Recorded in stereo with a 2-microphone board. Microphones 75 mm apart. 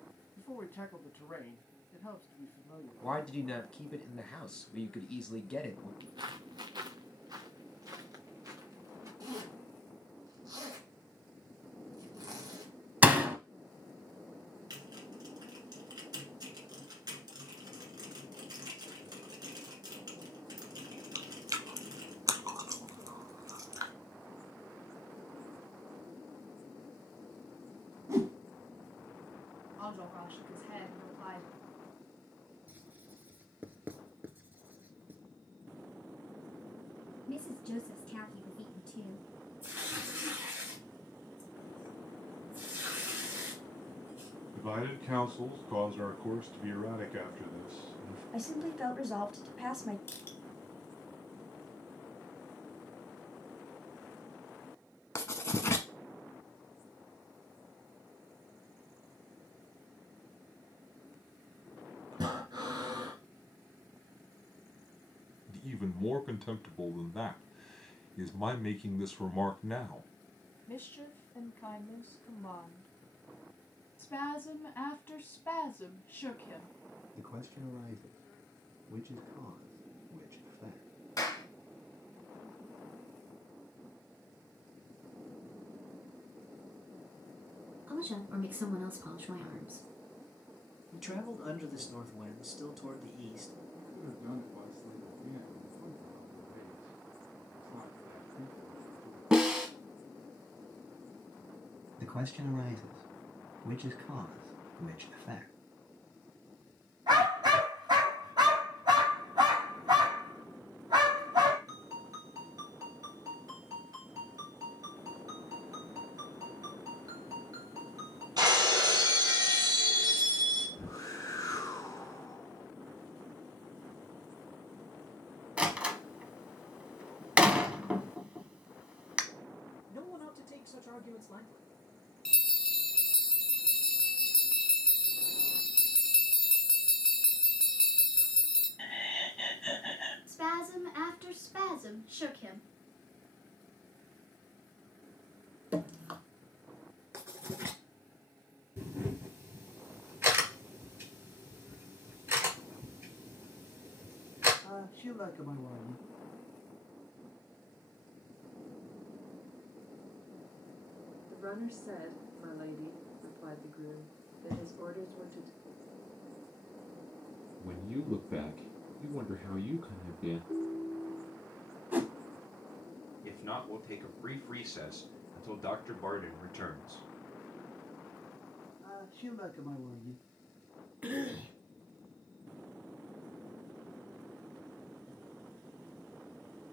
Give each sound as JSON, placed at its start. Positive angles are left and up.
{"t": 0.4, "sound": "a man speaking", "side_deg": 30, "distance_m": 1.2}
{"t": 3.0, "sound": "a man speaking", "side_deg": 10, "distance_m": 1.1}
{"t": 6.0, "sound": "footsteps", "side_deg": -75, "distance_m": 0.7}
{"t": 9.2, "sound": "a zipper", "side_deg": -55, "distance_m": 1.8}
{"t": 13.0, "sound": "a door slam", "side_deg": -20, "distance_m": 0.7}
{"t": 14.7, "sound": "typing on a keyboard", "side_deg": -65, "distance_m": 1.6}
{"t": 21.1, "sound": "chewing", "side_deg": -50, "distance_m": 0.7}
{"t": 28.1, "sound": "a whoosh", "side_deg": -40, "distance_m": 0.9}
{"t": 29.8, "sound": "a woman speaking", "side_deg": -25, "distance_m": 2.5}
{"t": 32.7, "sound": "writing", "side_deg": -25, "distance_m": 0.6}
{"t": 37.3, "sound": "a woman speaking", "side_deg": 10, "distance_m": 1.9}
{"t": 39.6, "sound": "tearing paper", "side_deg": -25, "distance_m": 2.5}
{"t": 44.5, "sound": "a man speaking", "side_deg": -15, "distance_m": 1.4}
{"t": 48.3, "sound": "a woman speaking", "side_deg": -5, "distance_m": 1.2}
{"t": 50.1, "sound": "crushing", "side_deg": 30, "distance_m": 1.7}
{"t": 55.1, "sound": "writing", "side_deg": 35, "distance_m": 0.8}
{"t": 62.1, "sound": "breathing", "side_deg": -75, "distance_m": 1.0}
{"t": 65.5, "sound": "a man speaking", "side_deg": 5, "distance_m": 1.1}
{"t": 70.7, "sound": "a woman speaking", "side_deg": 30, "distance_m": 1.2}
{"t": 74.0, "sound": "a woman speaking", "side_deg": 30, "distance_m": 1.1}
{"t": 77.1, "sound": "a man speaking", "side_deg": -40, "distance_m": 1.4}
{"t": 81.2, "sound": "a clap", "side_deg": 50, "distance_m": 1.7}
{"t": 87.9, "sound": "a woman speaking", "side_deg": -25, "distance_m": 1.7}
{"t": 90.9, "sound": "a man speaking", "side_deg": -5, "distance_m": 1.6}
{"t": 93.8, "sound": "a man speaking", "side_deg": -30, "distance_m": 1.7}
{"t": 99.3, "sound": "a snare drum", "side_deg": -10, "distance_m": 1.2}
{"t": 102.0, "sound": "a man speaking", "side_deg": -25, "distance_m": 1.6}
{"t": 107.1, "sound": "a dog barking", "side_deg": -65, "distance_m": 2.5}
{"t": 111.7, "sound": "a ringtone", "side_deg": -50, "distance_m": 2.0}
{"t": 118.4, "sound": "breaking glass", "side_deg": -60, "distance_m": 2.0}
{"t": 120.8, "sound": "a whoosh", "side_deg": 50, "distance_m": 0.8}
{"t": 125.6, "sound": "a door slam", "side_deg": -15, "distance_m": 0.8}
{"t": 129.9, "sound": "a man speaking", "side_deg": 40, "distance_m": 1.4}
{"t": 132.2, "sound": "a bell", "side_deg": 10, "distance_m": 0.8}
{"t": 138.8, "sound": "laughter", "side_deg": 10, "distance_m": 1.1}
{"t": 140.3, "sound": "a woman speaking", "side_deg": -30, "distance_m": 2.5}
{"t": 145.7, "sound": "dripping", "side_deg": -20, "distance_m": 0.8}
{"t": 147.1, "sound": "writing", "side_deg": -35, "distance_m": 1.1}
{"t": 148.8, "sound": "a camera shutter", "side_deg": -30, "distance_m": 2.5}
{"t": 154.6, "sound": "a man speaking", "side_deg": 30, "distance_m": 1.3}
{"t": 161.3, "sound": "a woman speaking", "side_deg": -35, "distance_m": 2.0}
{"t": 164.5, "sound": "an explosion", "side_deg": -45, "distance_m": 2.5}
{"t": 167.6, "sound": "a man speaking", "side_deg": -15, "distance_m": 1.4}
{"t": 170.5, "sound": "a ringtone", "side_deg": -40, "distance_m": 1.7}
{"t": 171.9, "sound": "a whoosh", "side_deg": -25, "distance_m": 0.6}
{"t": 173.2, "sound": "a man speaking", "side_deg": 40, "distance_m": 1.5}
{"t": 178.8, "sound": "a man speaking", "side_deg": 25, "distance_m": 1.2}
{"t": 181.0, "sound": "a cough", "side_deg": -20, "distance_m": 1.1}